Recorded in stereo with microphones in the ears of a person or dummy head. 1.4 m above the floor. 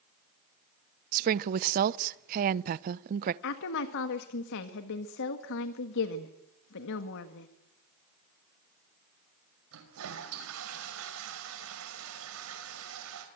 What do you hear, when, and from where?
1.1 s a woman speaking: 50° right (ahead or behind), 0.7 m
3.4 s a woman speaking: 60° left (ahead or behind), 1.5 m
9.7 s a toilet flushing: 80° right, 4 m